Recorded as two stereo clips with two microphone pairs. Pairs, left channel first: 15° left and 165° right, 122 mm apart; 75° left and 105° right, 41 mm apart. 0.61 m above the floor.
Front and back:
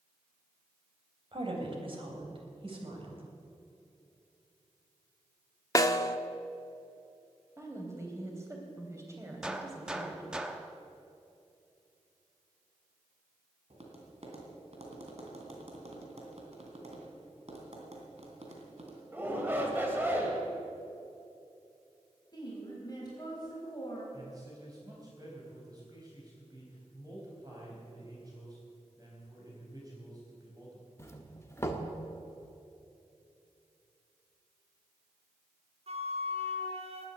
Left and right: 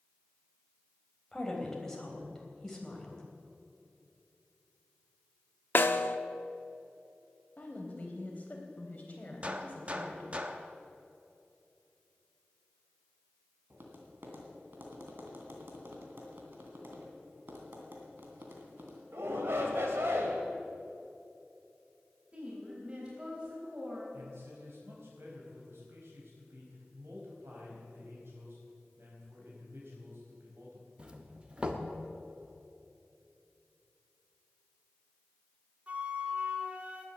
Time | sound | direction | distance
1.3 | a woman speaking | 150° left | 3.5 m
5.8 | a snare drum | 70° left | 0.7 m
7.6 | a woman speaking | 130° left | 3.5 m
9.4 | a gunshot | 90° right | 0.9 m
13.7 | tapping | 135° right | 2.5 m
19.1 | a shout | 95° right | 3 m
22.3 | a woman speaking | 40° right | 4 m
24.1 | a man speaking | 110° right | 4.5 m
31.0 | a doorbell | 50° right | 1.4 m
35.9 | a flute | 155° right | 2.0 m